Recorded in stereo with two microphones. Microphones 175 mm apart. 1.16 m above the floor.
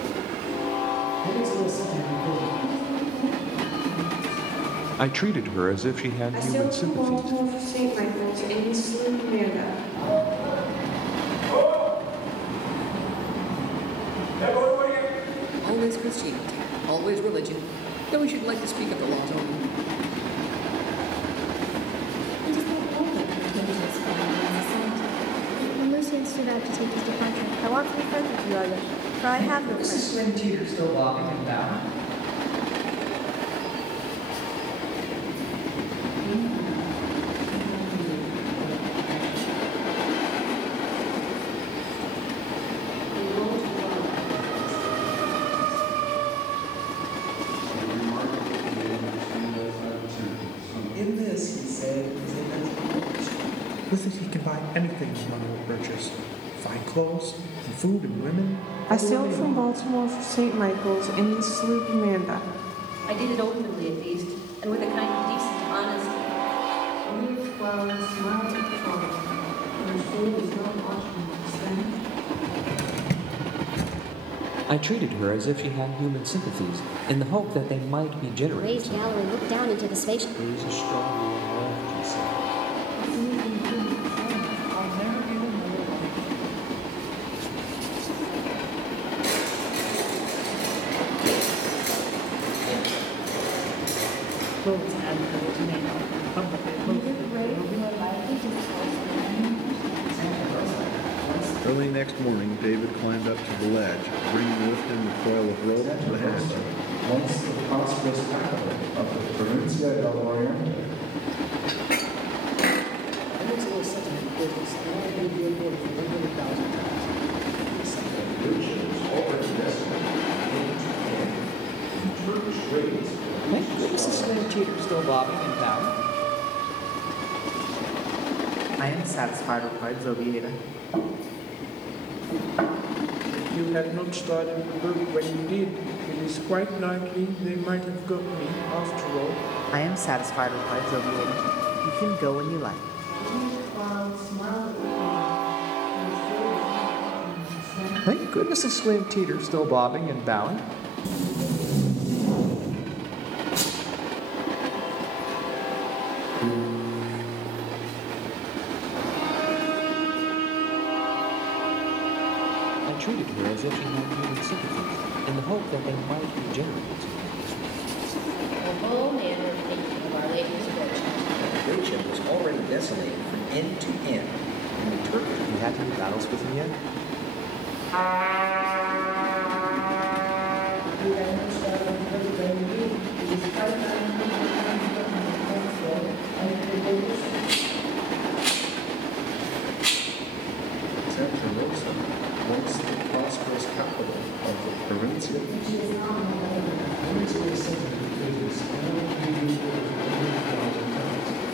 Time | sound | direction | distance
1.2 | a man speaking | 15° left (ahead or behind) | 5.5 m
2.6 | a woman speaking | 65° left (ahead or behind) | 5 m
5.0 | a man speaking | 5° left (ahead or behind) | 0.5 m
6.3 | a woman speaking | 60° left (ahead or behind) | 3 m
10.0 | a shout | 15° left (ahead or behind) | 6.5 m
15.6 | a man speaking | 80° right | 1.2 m
22.4 | a woman speaking | 65° right (ahead or behind) | 2.0 m
25.8 | a woman speaking | 80° right | 0.7 m
27.6 | a woman speaking | 10° right (ahead or behind) | 0.8 m
29.4 | a man speaking | 65° left (ahead or behind) | 5 m
36.2 | a woman speaking | 45° left (ahead or behind) | 4.5 m
43.2 | a woman speaking | 25° left (ahead or behind) | 4 m
47.7 | a man speaking | 55° left (ahead or behind) | 6.5 m
51.0 | a woman speaking | 15° right (ahead or behind) | 4.5 m
53.9 | a man speaking | 70° left (ahead or behind) | 1.0 m
58.9 | a woman speaking | 15° right (ahead or behind) | 0.8 m
63.1 | a woman speaking | 5° right (ahead or behind) | 2.5 m
67.0 | a woman speaking | 25° left (ahead or behind) | 4 m
72.3 | a cupboard door | 70° left (ahead or behind) | 1.0 m
74.7 | a man speaking | 30° right (ahead or behind) | 0.8 m
78.5 | a woman speaking | 30° right (ahead or behind) | 0.8 m
80.4 | a man speaking | 35° left (ahead or behind) | 0.6 m
83.0 | a woman speaking | 5° right (ahead or behind) | 1.4 m
84.7 | a woman speaking | 45° right (ahead or behind) | 1.3 m
89.2 | a drawer | 75° left (ahead or behind) | 3.5 m
94.6 | a woman speaking | 5° right (ahead or behind) | 1.0 m
96.8 | a woman speaking | 25° right (ahead or behind) | 1.9 m
100.1 | a man speaking | 75° left (ahead or behind) | 7 m
101.6 | a man speaking | 75° left (ahead or behind) | 0.5 m
105.8 | a man speaking | 30° right (ahead or behind) | 3 m
111.7 | a squeak | 60° left (ahead or behind) | 0.6 m
113.4 | a man speaking | 30° right (ahead or behind) | 1.8 m
118.1 | a man speaking | 60° left (ahead or behind) | 8 m
123.5 | a man speaking | 40° left (ahead or behind) | 1.1 m
128.8 | a man speaking | 10° left (ahead or behind) | 1.3 m
130.9 | knocking | 5° left (ahead or behind) | 5.5 m
133.3 | a woman speaking | centre (ahead or behind) | 1.4 m
139.7 | a man speaking | 15° left (ahead or behind) | 0.5 m
143.2 | a woman speaking | 45° left (ahead or behind) | 6.5 m
148.1 | a man speaking | 15° right (ahead or behind) | 0.6 m
151.1 | tape being pulled | 15° left (ahead or behind) | 1.7 m
156.4 | a piano | 15° left (ahead or behind) | 3 m
159.1 | a violin | 60° left (ahead or behind) | 5 m
162.9 | a man speaking | 35° right (ahead or behind) | 0.6 m
168.6 | a woman speaking | 45° left (ahead or behind) | 2.0 m
171.4 | a man speaking | 80° right | 1.5 m
175.5 | a man speaking | 20° right (ahead or behind) | 0.8 m
177.9 | a trumpet | 5° right (ahead or behind) | 3 m
180.8 | a woman speaking | 15° left (ahead or behind) | 7.5 m
187.4 | a rattle | 5° left (ahead or behind) | 5 m
191.1 | a man speaking | 75° left (ahead or behind) | 1.4 m
195.5 | a woman speaking | 85° left | 4 m
197.0 | a man speaking | 20° left (ahead or behind) | 5 m